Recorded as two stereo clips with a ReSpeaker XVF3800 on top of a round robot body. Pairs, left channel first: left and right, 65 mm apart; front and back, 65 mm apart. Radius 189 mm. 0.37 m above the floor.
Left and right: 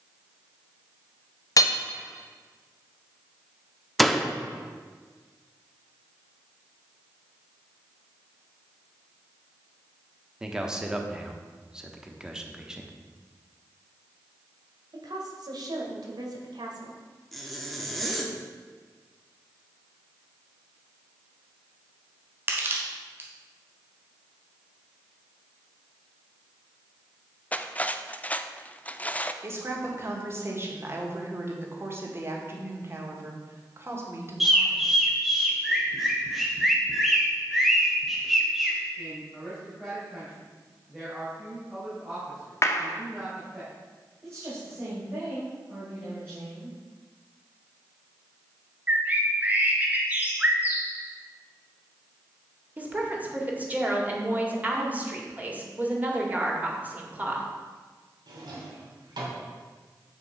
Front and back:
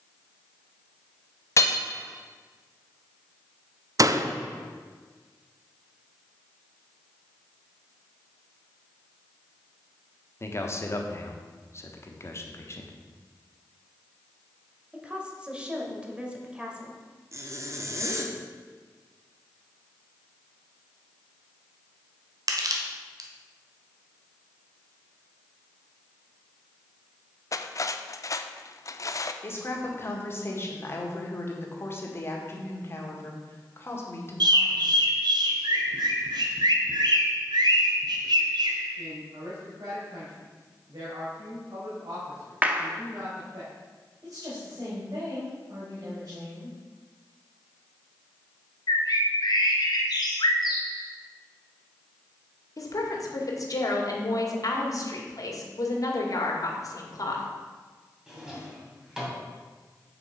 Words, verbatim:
"Think I'll sit up now," said the concussion patient. It costs a shilling to visit the castle. A scrap of conversation I overheard in the course of the afternoon, however, caused me to pause. In aristocratic countries, there are few public offices who do not affect. It's just the same thing, argued Emma Jane. His preference for Fitzgerald and Moy's Adams Street place was another yard off the same cloth.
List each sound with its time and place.
1.6 s hammering: 50° left, 0.6 m
4.0 s a door slam: straight behind, 0.7 m
10.4 s a man speaking: 15° right, 1.4 m
14.9 s a woman speaking: 105° right, 2 m
17.3 s a zipper: 175° left, 1.5 m
22.5 s crushing: 150° right, 1.4 m
27.5 s cutlery clinking: 25° left, 0.7 m
29.4 s a woman speaking: 45° right, 2 m
34.4 s a bird: straight behind, 1.2 m
39.0 s a man speaking: 165° right, 3 m
42.6 s a clap: 120° left, 1.1 m
44.2 s a woman speaking: 145° right, 2.5 m
48.9 s a bird: 20° right, 1.4 m
52.8 s a woman speaking: 25° right, 2 m
58.3 s a drawer: 100° right, 2.5 m